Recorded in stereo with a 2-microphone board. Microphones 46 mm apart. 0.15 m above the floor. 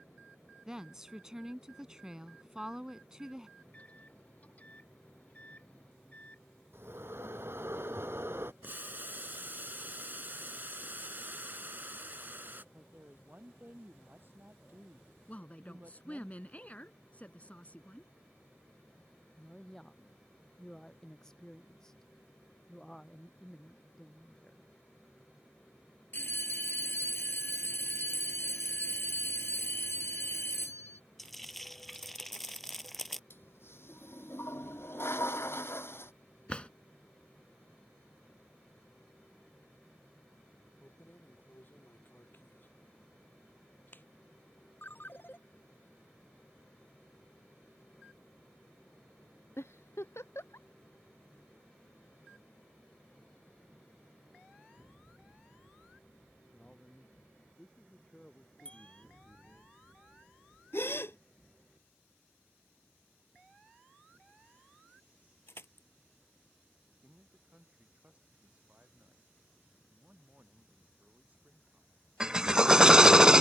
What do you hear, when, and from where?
0.7 s a woman speaking: 15° right (ahead or behind)
3.6 s a microwave: 35° left (ahead or behind)
6.7 s breathing: 60° right (ahead or behind)
8.6 s boiling: 50° right (ahead or behind)
12.7 s a woman speaking: 45° right (ahead or behind)
15.3 s a woman speaking: 35° left (ahead or behind)
19.4 s a woman speaking: 10° left (ahead or behind)
26.1 s a bell: 45° left (ahead or behind)
31.2 s frying: 5° left (ahead or behind)
33.3 s a toilet flushing: 65° left (ahead or behind)
36.5 s a drawer: 25° left (ahead or behind)
40.8 s keys jangling: 45° left (ahead or behind)
44.8 s a ringtone: 50° left (ahead or behind)
49.6 s a giggle: 75° left (ahead or behind)
56.5 s a man speaking: 15° left (ahead or behind)
58.6 s a bell: 25° left (ahead or behind)
60.7 s a gasp: 60° left (ahead or behind)
65.5 s crushing: 65° left (ahead or behind)
66.9 s a man speaking: 35° right (ahead or behind)
72.2 s a drill: 20° right (ahead or behind)